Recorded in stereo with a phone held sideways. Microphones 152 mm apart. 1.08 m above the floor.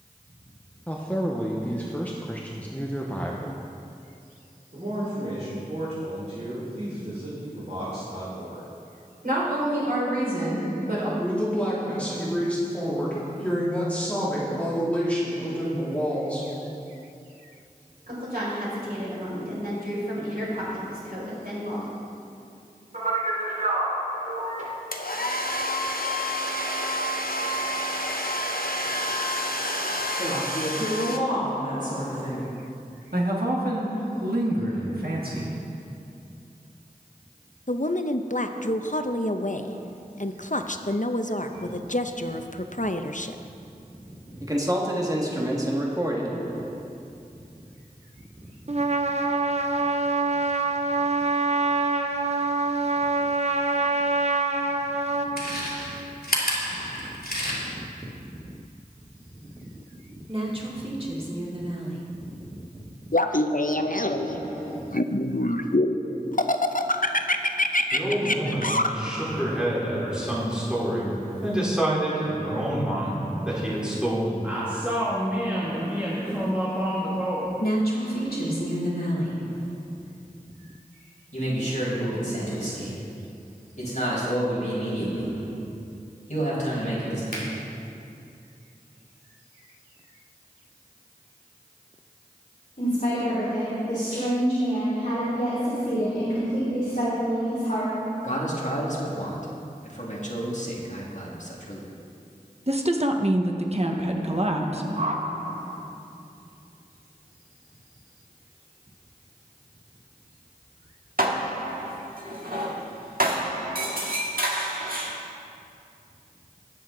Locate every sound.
0.9 s a man speaking: 10° left (ahead or behind), 0.9 m
4.7 s a man speaking: 50° right (ahead or behind), 4 m
9.2 s a woman speaking: 70° right (ahead or behind), 4.5 m
11.2 s a woman speaking: 10° left (ahead or behind), 3 m
18.1 s a woman speaking: 80° right, 5 m
22.9 s a man speaking: 55° right (ahead or behind), 4 m
24.9 s a hair dryer: 70° left (ahead or behind), 0.8 m
30.2 s a woman speaking: 55° left (ahead or behind), 2 m
33.1 s a man speaking: 85° right, 1.5 m
37.7 s a woman speaking: 55° left (ahead or behind), 0.6 m
44.4 s a man speaking: 25° right (ahead or behind), 1.6 m
48.7 s a trumpet: 45° right (ahead or behind), 0.7 m
55.4 s chewing: 80° left, 2.5 m
60.3 s a woman speaking: 40° right (ahead or behind), 2 m
63.1 s laughter: 60° left (ahead or behind), 0.6 m
67.9 s a man speaking: 5° right (ahead or behind), 3.5 m
74.4 s a woman speaking: 10° right (ahead or behind), 1.8 m
77.6 s a woman speaking: 80° left, 3 m
81.3 s a man speaking: 50° left (ahead or behind), 5 m
87.3 s a finger snap: 65° right (ahead or behind), 2.5 m
92.8 s a woman speaking: 55° left (ahead or behind), 3.5 m
98.2 s a man speaking: 50° left (ahead or behind), 1.9 m
102.7 s a woman speaking: 45° right (ahead or behind), 1.1 m
105.0 s a whoosh: 50° right (ahead or behind), 1.0 m
111.2 s dishes clattering: 70° right (ahead or behind), 1.6 m